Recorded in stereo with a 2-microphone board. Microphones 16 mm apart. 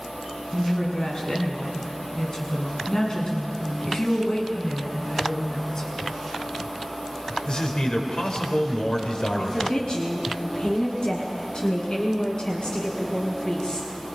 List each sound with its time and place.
0.5 s a woman speaking: 40° left (ahead or behind), 6.5 m
7.5 s a man speaking: 70° left (ahead or behind), 4 m
9.4 s a woman speaking: 55° left (ahead or behind), 8.5 m